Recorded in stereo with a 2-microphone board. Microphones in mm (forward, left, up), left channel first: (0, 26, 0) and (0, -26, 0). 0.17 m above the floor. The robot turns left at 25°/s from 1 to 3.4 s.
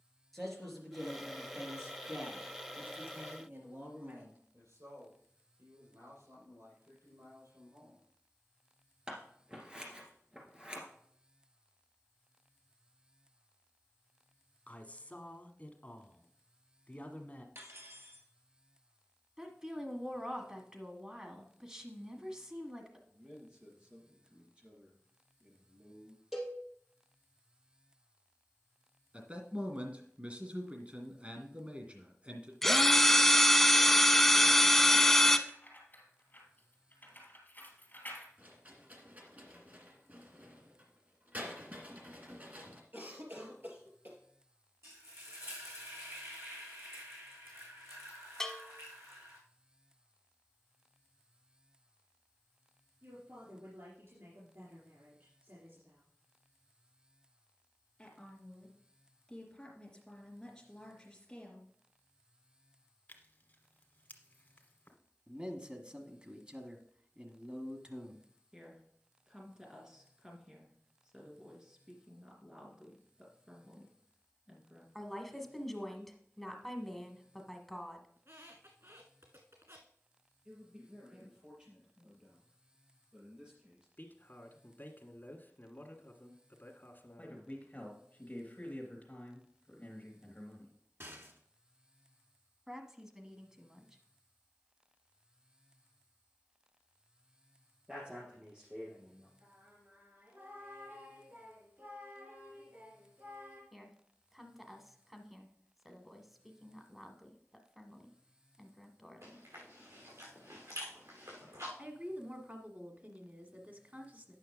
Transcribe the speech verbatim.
Such was the beginning of the famous gap between heaven and the world remained. If so, he was now something like fifty miles from home. I saw it all. The other met. That feeling wore off after a while, but she never seemed like a... Men said something to each other in a low... At that moment, Missus Hoopington and the Major entered... Your father would like you to make a better marriage, said Isabel. At Arnwood, the apartments were on a much larger scale. The men said something to each other in a low tone. Here, come to us, come here, said a voice, speaking not loudly, but firmly and grim. Our life has been joined, not by man, but by God. It would be very unfortunate, no doubt. But in this case... Beat hard and bake in a loaf in a moderate oven about half an hour. Despite of weak health, she gave freely of her time, her energy, and her money. Perhaps he's been eating too much. That's Anthony's failing, you know. Here, come to us, come here, said a voice, speaking not loudly, but firmly and peremptorily. I agree the more probable opinion is that this consciousness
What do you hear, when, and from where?
0.3 s a man speaking: 5° left, 3.5 m; by 4.4 s 55° right, 3.5 m
4.5 s a man speaking: 75° right (ahead or behind), 4.5 m
9.1 s scissors: 15° right (ahead or behind), 2 m
14.7 s a man speaking: 30° left (ahead or behind), 1.1 m
17.6 s cutlery clinking: 65° right (ahead or behind), 2 m
19.4 s a woman speaking: 15° right (ahead or behind), 1.7 m
23.1 s a man speaking: 25° right (ahead or behind), 3.5 m
26.3 s a cowbell: 5° right (ahead or behind), 2.5 m
29.1 s a man speaking: 25° right (ahead or behind), 2.0 m
32.6 s a drill: 5° left (ahead or behind), 0.6 m
35.5 s keys jangling: 35° left (ahead or behind), 3 m
38.4 s a rattle: 35° right (ahead or behind), 2 m
42.9 s a cough: 45° right (ahead or behind), 3.5 m
44.8 s frying: 55° right (ahead or behind), 2.5 m
48.4 s a bell: 10° left (ahead or behind), 1.1 m
53.0 s a woman speaking: 65° right (ahead or behind), 3.5 m
58.0 s a woman speaking: 15° left (ahead or behind), 3 m
63.1 s tearing paper: 35° left (ahead or behind), 1.4 m
65.3 s a man speaking: 20° right (ahead or behind), 1.1 m
68.5 s a woman speaking: 15° right (ahead or behind), 3 m
75.0 s a woman speaking: centre (ahead or behind), 1.1 m
78.2 s a squeak: 60° right (ahead or behind), 2 m
80.5 s a man speaking: 15° right (ahead or behind), 4.5 m
84.0 s a man speaking: 40° left (ahead or behind), 1.6 m
87.2 s a man speaking: 25° left (ahead or behind), 3 m
91.0 s a rattle: 55° right (ahead or behind), 1.3 m
92.7 s a woman speaking: 10° right (ahead or behind), 1.0 m
97.9 s a man speaking: 20° right (ahead or behind), 3.5 m
99.4 s singing: 40° right (ahead or behind), 3 m
103.7 s a woman speaking: 5° right (ahead or behind), 1.1 m
109.2 s chewing: 80° right, 5.5 m
111.8 s a woman speaking: 35° right (ahead or behind), 1.5 m